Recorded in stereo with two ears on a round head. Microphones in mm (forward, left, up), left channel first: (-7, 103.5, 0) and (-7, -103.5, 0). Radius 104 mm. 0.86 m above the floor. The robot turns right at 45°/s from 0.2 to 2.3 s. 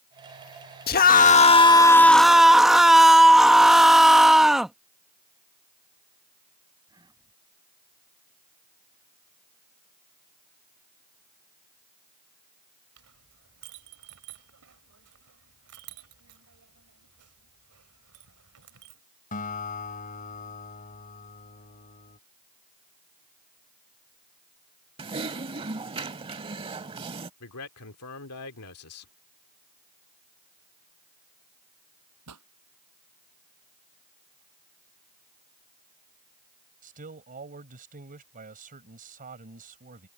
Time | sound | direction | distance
0.9 | a scream | 120° left | ?
6.9 | whispering | 20° right (ahead or behind) | ?
13.0 | a clink | 75° right (ahead or behind) | ?
19.3 | a guitar | 35° left (ahead or behind) | ?
25.0 | typing on a keyboard | 25° right (ahead or behind) | ?
27.4 | a man speaking | 75° left (ahead or behind) | ?
32.3 | a pop | 75° right (ahead or behind) | ?
36.8 | a man speaking | 40° right (ahead or behind) | ?